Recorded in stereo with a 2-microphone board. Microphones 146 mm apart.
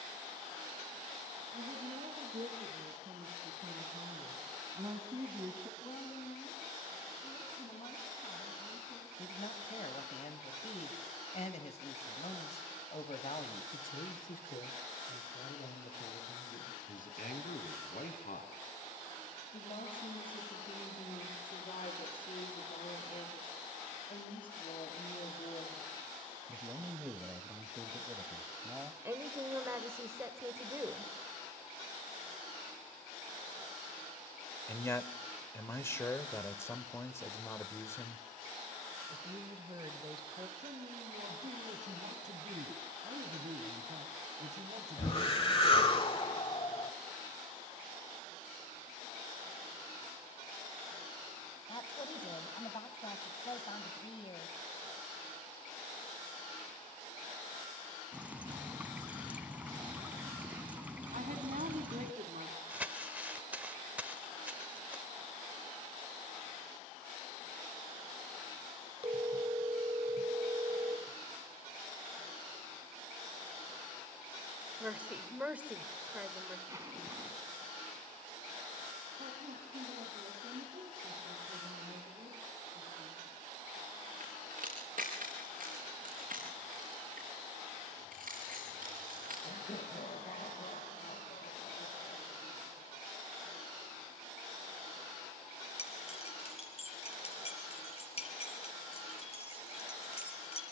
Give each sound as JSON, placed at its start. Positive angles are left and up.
{"t": 1.5, "sound": "a woman speaking", "side_deg": -45, "distance_m": 5.5}
{"t": 5.8, "sound": "a woman speaking", "side_deg": 40, "distance_m": 3.0}
{"t": 9.2, "sound": "a man speaking", "side_deg": 50, "distance_m": 2.5}
{"t": 13.7, "sound": "a man speaking", "side_deg": 75, "distance_m": 5.0}
{"t": 16.9, "sound": "a man speaking", "side_deg": 70, "distance_m": 3.5}
{"t": 19.5, "sound": "a woman speaking", "side_deg": 65, "distance_m": 7.5}
{"t": 26.5, "sound": "a man speaking", "side_deg": -5, "distance_m": 1.2}
{"t": 29.0, "sound": "a woman speaking", "side_deg": -20, "distance_m": 1.5}
{"t": 34.7, "sound": "a man speaking", "side_deg": 20, "distance_m": 1.1}
{"t": 39.1, "sound": "a woman speaking", "side_deg": -30, "distance_m": 1.4}
{"t": 40.6, "sound": "a man speaking", "side_deg": -55, "distance_m": 2.5}
{"t": 45.0, "sound": "a whoosh", "side_deg": 40, "distance_m": 1.6}
{"t": 51.7, "sound": "a woman speaking", "side_deg": 35, "distance_m": 2.0}
{"t": 58.1, "sound": "dripping", "side_deg": -10, "distance_m": 0.6}
{"t": 61.1, "sound": "a woman speaking", "side_deg": -65, "distance_m": 2.5}
{"t": 62.7, "sound": "crumpling", "side_deg": -10, "distance_m": 0.7}
{"t": 69.0, "sound": "a phone ringing", "side_deg": -40, "distance_m": 0.8}
{"t": 74.8, "sound": "a woman speaking", "side_deg": -10, "distance_m": 1.2}
{"t": 76.7, "sound": "a zipper", "side_deg": -20, "distance_m": 3.0}
{"t": 79.2, "sound": "a woman speaking", "side_deg": -45, "distance_m": 8.5}
{"t": 84.2, "sound": "a crack", "side_deg": -65, "distance_m": 8.5}
{"t": 89.4, "sound": "laughter", "side_deg": 70, "distance_m": 5.5}
{"t": 95.8, "sound": "keys jangling", "side_deg": 45, "distance_m": 4.5}